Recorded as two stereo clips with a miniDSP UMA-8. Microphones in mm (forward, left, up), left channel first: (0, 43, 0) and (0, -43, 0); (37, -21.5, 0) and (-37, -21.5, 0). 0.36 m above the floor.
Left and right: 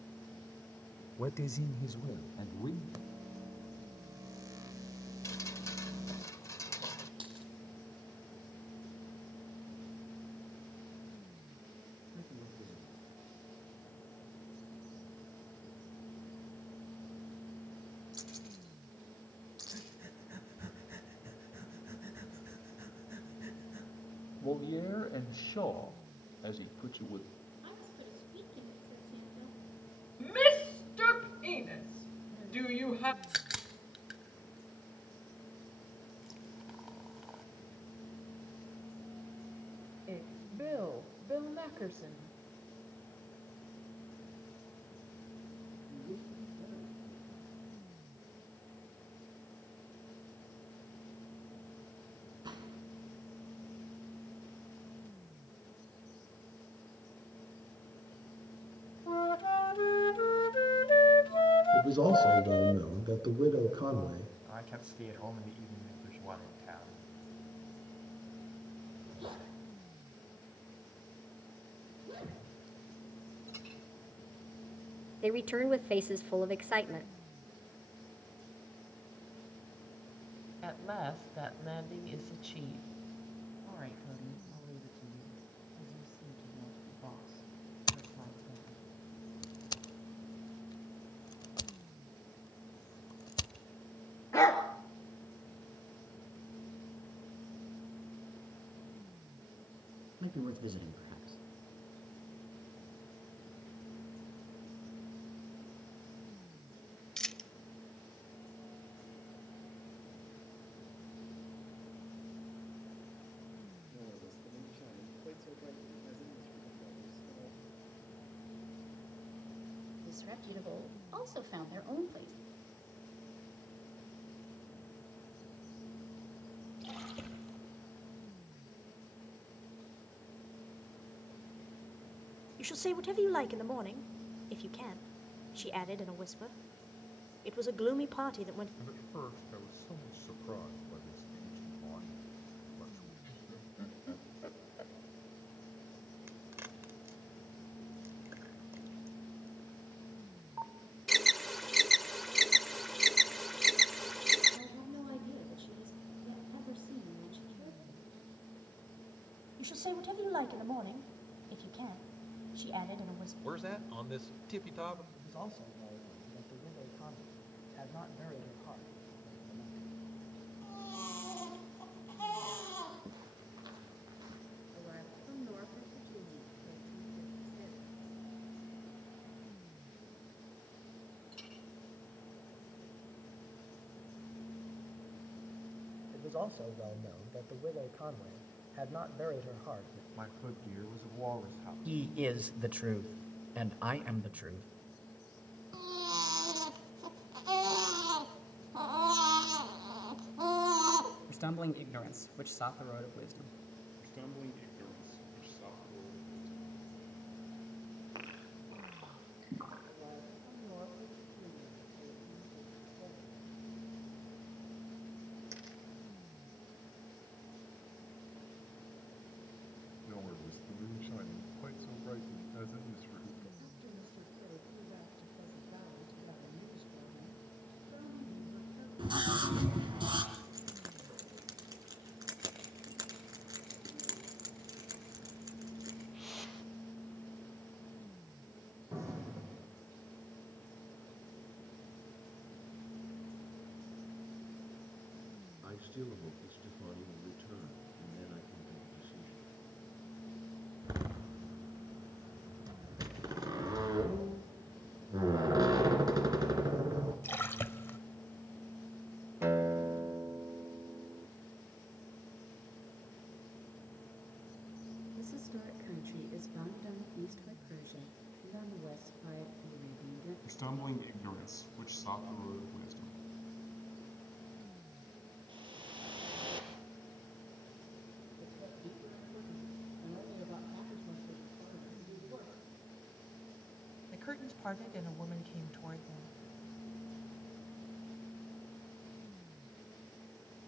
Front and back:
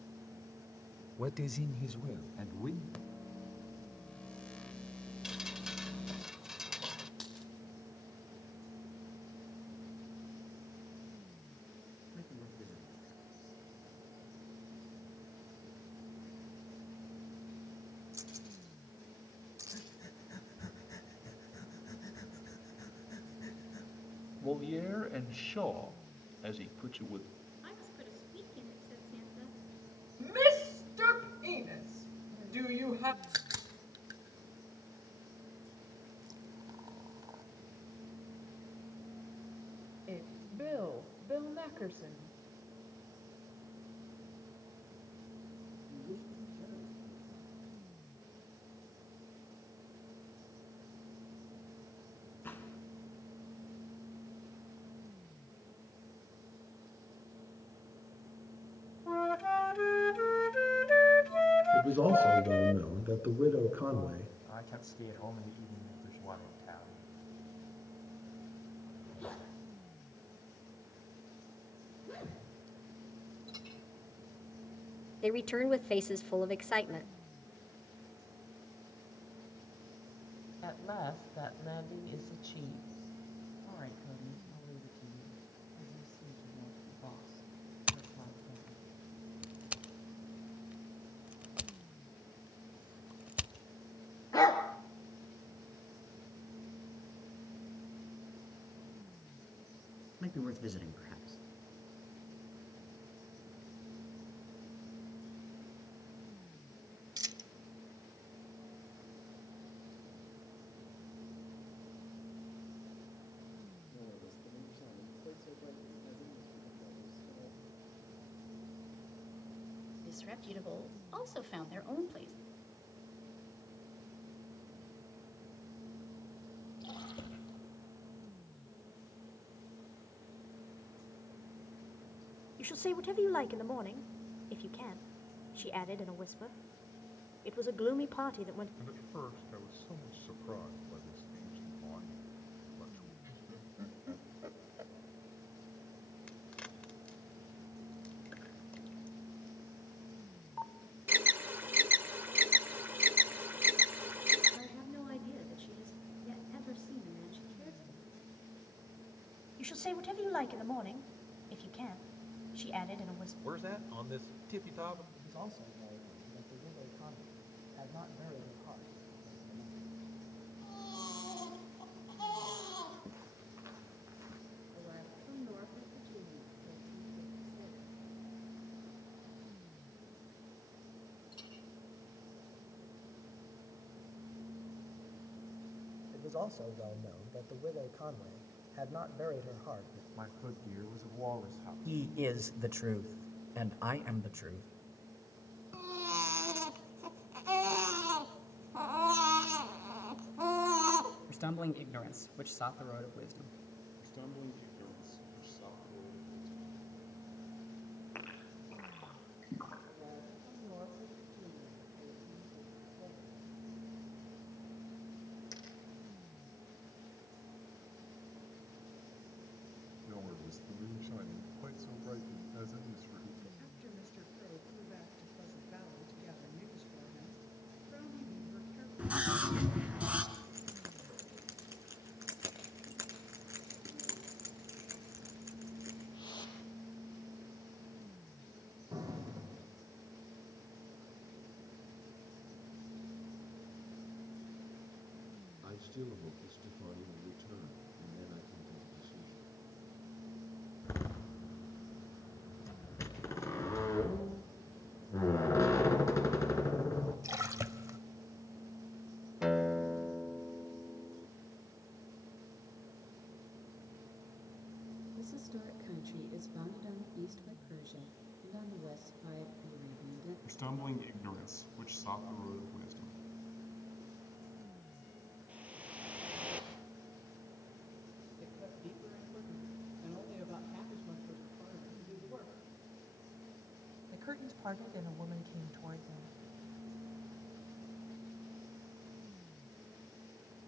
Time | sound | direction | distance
1.2 | a man speaking | 115° left | 0.8 m
2.9 | a microwave | 70° right | 1.1 m
5.2 | dripping | 100° left | 1.1 m
7.2 | a dropped coin | 85° right | 4 m
12.1 | a man speaking | 65° right | 5.5 m
18.1 | keys jangling | 125° right | 9 m
19.7 | breathing | 30° right | 3 m
24.4 | a man speaking | 90° left | 1.7 m
27.6 | a woman speaking | 95° right | 5.5 m
30.2 | a shout | 160° left | 1.3 m
33.2 | a crack | 175° right | 2.0 m
40.1 | a woman speaking | 135° right | 1.5 m
45.9 | a man speaking | 125° right | 6 m
52.4 | a gunshot | 65° right | 2.5 m
59.1 | a flute | 80° left | 0.5 m
61.7 | a man speaking | 120° right | 5 m
64.5 | a man speaking | 15° right | 3 m
68.9 | a zipper | 75° right | 5 m
73.5 | a clink | 145° right | 9.5 m
75.2 | a woman speaking | 60° right | 0.8 m
80.6 | a woman speaking | 5° right | 2.5 m
83.6 | a woman speaking | 10° right | 2.5 m
87.9 | scissors | 110° left | 0.6 m
94.3 | a dog barking | 35° left | 2.5 m
100.2 | a man speaking | 90° right | 4 m
107.2 | a dropped coin | 170° left | 0.7 m
113.9 | a man speaking | 5° left | 7 m
120.0 | a woman speaking | 90° right | 1.9 m
126.8 | a splash | 5° left | 7.5 m
132.6 | a woman speaking | straight ahead | 0.8 m
138.8 | a man speaking | 55° left | 1.7 m
143.2 | laughter | 155° left | 2.5 m
146.3 | a crack | 60° right | 1.4 m
151.1 | an alarm | 175° left | 1.0 m
154.5 | a woman speaking | 75° right | 6.5 m
159.6 | a woman speaking | 80° right | 2.5 m
163.4 | a man speaking | 170° right | 1.1 m
165.1 | a man speaking | 170° left | 2.5 m
170.6 | a baby crying | 25° left | 5.5 m
173.1 | footsteps | 125° right | 4.5 m
174.7 | a woman speaking | 150° right | 5 m
181.3 | a clink | 10° left | 6 m
186.1 | a man speaking | 150° right | 1.3 m
190.2 | a man speaking | 150° right | 2 m
191.8 | a man speaking | 155° right | 1.2 m
195.7 | a baby crying | 125° right | 1.3 m
201.3 | a man speaking | 45° left | 1.4 m
204.0 | a man speaking | 15° right | 5.5 m
208.2 | a gasp | 60° right | 8.5 m
209.9 | a woman speaking | 130° right | 8.5 m
215.5 | a dropped coin | 35° right | 8 m
220.1 | a man speaking | 155° left | 1.8 m
223.6 | a woman speaking | 90° right | 5 m
229.0 | a scream | 110° right | 4.5 m
230.3 | keys jangling | 130° right | 3.5 m
236.1 | a whoosh | straight ahead | 6.5 m
238.9 | an explosion | 140° right | 9 m
245.6 | a man speaking | 160° right | 3.5 m
250.8 | a door slam | 50° right | 3.5 m
257.2 | a splash | 145° left | 0.9 m
259.4 | a guitar | 105° right | 0.9 m
265.2 | a woman speaking | 150° right | 5 m
270.4 | a man speaking | 45° left | 3 m
275.5 | a whoosh | 110° right | 4 m
278.4 | a man speaking | 100° right | 9.5 m
284.1 | a woman speaking | 170° left | 1.8 m